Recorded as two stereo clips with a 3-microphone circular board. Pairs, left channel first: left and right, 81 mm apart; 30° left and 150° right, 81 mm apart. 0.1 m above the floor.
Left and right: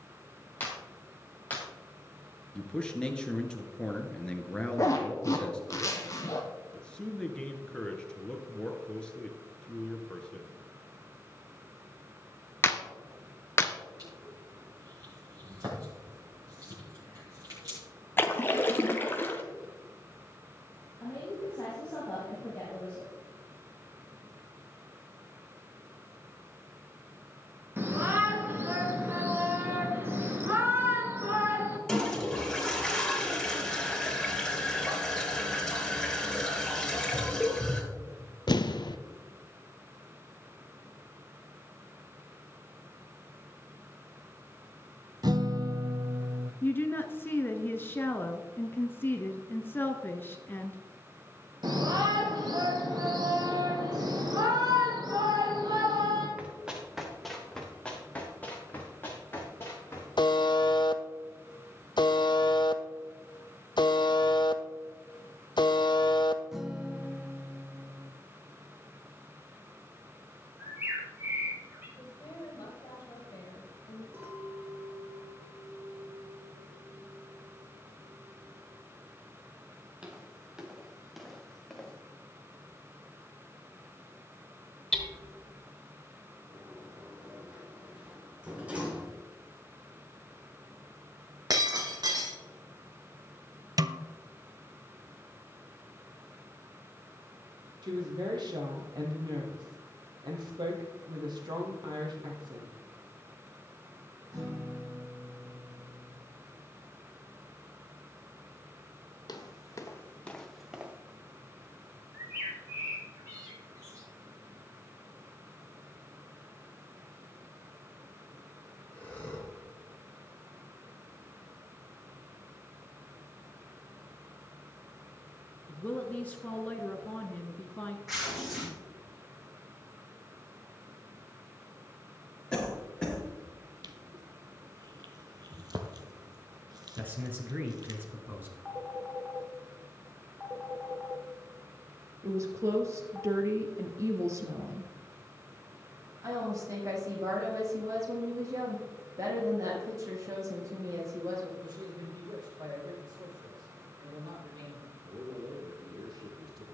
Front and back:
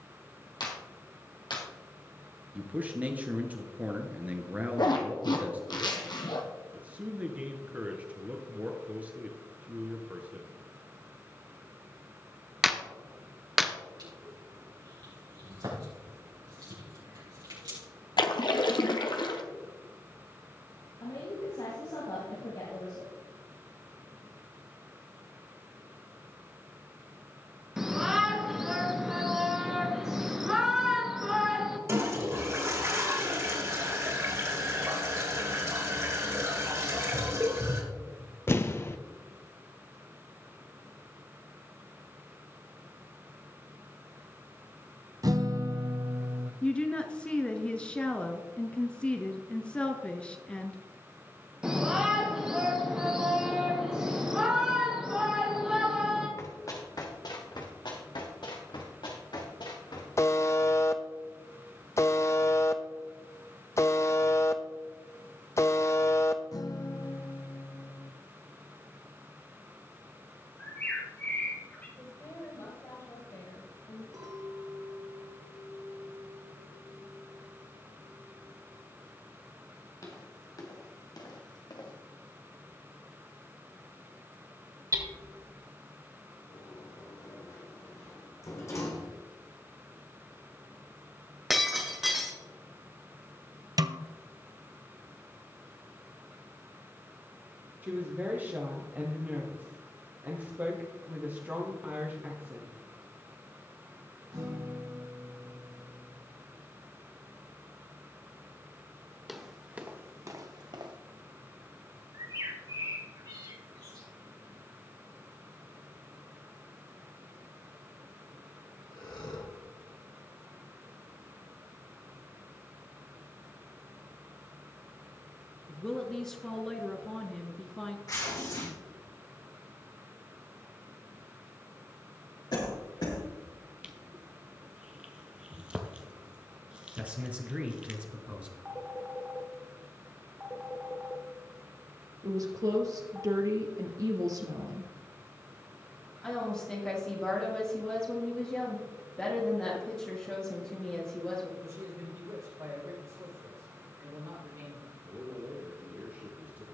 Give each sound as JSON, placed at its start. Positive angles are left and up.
{"t": 0.6, "sound": "a clap", "azimuth_deg": 25, "distance_m": 2.5}
{"t": 2.5, "sound": "a man speaking", "azimuth_deg": 160, "distance_m": 1.6}
{"t": 4.8, "sound": "a zipper", "azimuth_deg": 45, "distance_m": 1.7}
{"t": 6.7, "sound": "a man speaking", "azimuth_deg": 160, "distance_m": 1.5}
{"t": 12.6, "sound": "a clap", "azimuth_deg": 130, "distance_m": 1.1}
{"t": 14.0, "sound": "crushing", "azimuth_deg": -125, "distance_m": 6.0}
{"t": 18.2, "sound": "a splash", "azimuth_deg": 25, "distance_m": 1.0}
{"t": 21.0, "sound": "a woman speaking", "azimuth_deg": 25, "distance_m": 4.5}
{"t": 27.8, "sound": "a shout", "azimuth_deg": -75, "distance_m": 1.4}
{"t": 31.9, "sound": "a toilet flushing", "azimuth_deg": 175, "distance_m": 3.0}
{"t": 38.5, "sound": "an explosion", "azimuth_deg": 85, "distance_m": 0.7}
{"t": 45.2, "sound": "a guitar", "azimuth_deg": -115, "distance_m": 0.8}
{"t": 46.6, "sound": "a woman speaking", "azimuth_deg": 90, "distance_m": 1.1}
{"t": 51.6, "sound": "a shout", "azimuth_deg": -70, "distance_m": 3.5}
{"t": 56.4, "sound": "running footsteps", "azimuth_deg": -20, "distance_m": 2.5}
{"t": 60.2, "sound": "a buzzer", "azimuth_deg": 80, "distance_m": 0.7}
{"t": 66.5, "sound": "a guitar", "azimuth_deg": -5, "distance_m": 0.9}
{"t": 70.6, "sound": "a bird", "azimuth_deg": -30, "distance_m": 3.5}
{"t": 72.0, "sound": "a woman speaking", "azimuth_deg": 65, "distance_m": 3.5}
{"t": 74.1, "sound": "a clink", "azimuth_deg": -145, "distance_m": 1.9}
{"t": 80.0, "sound": "footsteps", "azimuth_deg": -15, "distance_m": 2.5}
{"t": 84.9, "sound": "hammering", "azimuth_deg": 180, "distance_m": 3.0}
{"t": 86.5, "sound": "a sliding door", "azimuth_deg": -20, "distance_m": 2.5}
{"t": 91.5, "sound": "breaking glass", "azimuth_deg": -60, "distance_m": 3.0}
{"t": 93.8, "sound": "a snare drum", "azimuth_deg": -120, "distance_m": 0.6}
{"t": 97.8, "sound": "a woman speaking", "azimuth_deg": -85, "distance_m": 3.0}
{"t": 104.3, "sound": "a guitar", "azimuth_deg": -125, "distance_m": 4.5}
{"t": 109.3, "sound": "footsteps", "azimuth_deg": 125, "distance_m": 1.7}
{"t": 112.1, "sound": "a bird", "azimuth_deg": -135, "distance_m": 5.5}
{"t": 118.9, "sound": "breathing", "azimuth_deg": 20, "distance_m": 3.0}
{"t": 125.7, "sound": "a woman speaking", "azimuth_deg": 105, "distance_m": 1.2}
{"t": 128.1, "sound": "tearing paper", "azimuth_deg": -5, "distance_m": 5.5}
{"t": 132.5, "sound": "a cough", "azimuth_deg": 10, "distance_m": 3.5}
{"t": 133.8, "sound": "crushing", "azimuth_deg": -75, "distance_m": 1.2}
{"t": 136.9, "sound": "a man speaking", "azimuth_deg": -100, "distance_m": 1.8}
{"t": 138.7, "sound": "a phone ringing", "azimuth_deg": -175, "distance_m": 0.9}
{"t": 142.2, "sound": "a woman speaking", "azimuth_deg": -130, "distance_m": 1.8}
{"t": 146.2, "sound": "a woman speaking", "azimuth_deg": -50, "distance_m": 4.5}
{"t": 151.6, "sound": "a man speaking", "azimuth_deg": -105, "distance_m": 5.0}
{"t": 155.1, "sound": "a man speaking", "azimuth_deg": -85, "distance_m": 4.5}